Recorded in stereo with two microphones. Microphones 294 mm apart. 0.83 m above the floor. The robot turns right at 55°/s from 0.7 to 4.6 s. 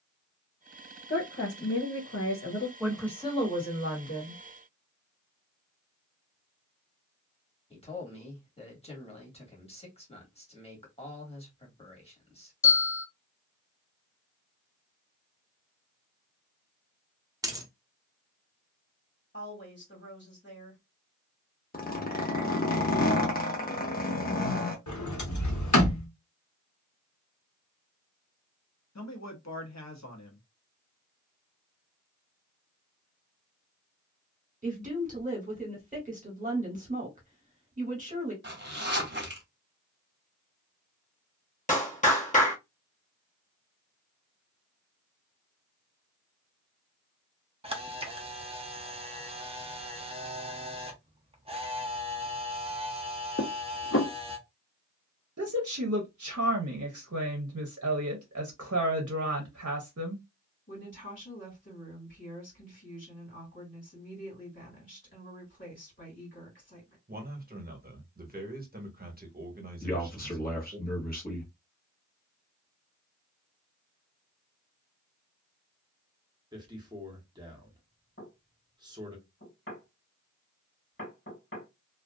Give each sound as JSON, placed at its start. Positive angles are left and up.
{"t": 1.1, "sound": "a woman speaking", "azimuth_deg": 40, "distance_m": 0.8}
{"t": 2.8, "sound": "a woman speaking", "azimuth_deg": -10, "distance_m": 1.2}
{"t": 7.7, "sound": "a man speaking", "side_deg": 20, "distance_m": 1.2}
{"t": 12.6, "sound": "a bell", "side_deg": 40, "distance_m": 1.0}
{"t": 17.4, "sound": "a dropped coin", "side_deg": -10, "distance_m": 0.6}
{"t": 19.3, "sound": "a woman speaking", "side_deg": 40, "distance_m": 1.6}
{"t": 21.7, "sound": "a zipper", "side_deg": 30, "distance_m": 0.6}
{"t": 24.9, "sound": "a sliding door", "side_deg": 75, "distance_m": 1.0}
{"t": 28.9, "sound": "a man speaking", "side_deg": 65, "distance_m": 0.8}
{"t": 34.6, "sound": "a woman speaking", "side_deg": -25, "distance_m": 1.3}
{"t": 38.4, "sound": "a zipper", "side_deg": -35, "distance_m": 0.9}
{"t": 41.7, "sound": "a clap", "side_deg": 25, "distance_m": 1.0}
{"t": 47.6, "sound": "a camera shutter", "side_deg": -20, "distance_m": 0.5}
{"t": 53.4, "sound": "dishes clattering", "side_deg": 50, "distance_m": 0.7}
{"t": 55.4, "sound": "a woman speaking", "side_deg": -55, "distance_m": 0.7}
{"t": 60.7, "sound": "a woman speaking", "side_deg": 40, "distance_m": 1.6}
{"t": 67.1, "sound": "a man speaking", "side_deg": -30, "distance_m": 0.9}
{"t": 69.8, "sound": "a man speaking", "side_deg": 30, "distance_m": 1.1}
{"t": 76.5, "sound": "a man speaking", "side_deg": -15, "distance_m": 1.0}
{"t": 78.2, "sound": "knocking", "side_deg": 40, "distance_m": 1.6}